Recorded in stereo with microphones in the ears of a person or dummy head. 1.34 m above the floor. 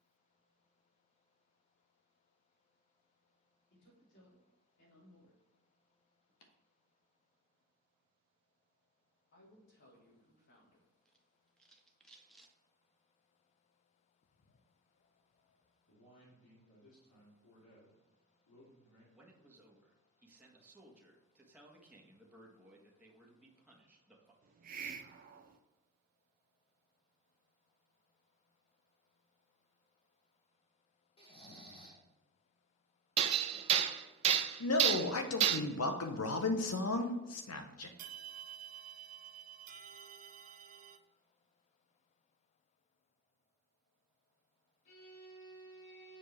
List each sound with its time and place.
3.7 s a man speaking: 65° left (ahead or behind), 3.5 m
6.4 s tapping: 70° left (ahead or behind), 1.1 m
9.3 s a woman speaking: 60° left (ahead or behind), 1.9 m
11.1 s a rattle: centre (ahead or behind), 0.9 m
14.2 s a bird: 50° left (ahead or behind), 0.7 m
15.9 s a man speaking: 75° left (ahead or behind), 2.5 m
19.1 s a man speaking: 15° right (ahead or behind), 1.5 m
24.4 s a hiss: 45° right (ahead or behind), 0.6 m
31.2 s snoring: 30° left (ahead or behind), 1.1 m
33.2 s hammering: 35° right (ahead or behind), 0.7 m
34.6 s a man speaking: 75° left (ahead or behind), 0.9 m
38.0 s a bell: 50° right (ahead or behind), 0.7 m
44.9 s a violin: 65° left (ahead or behind), 3 m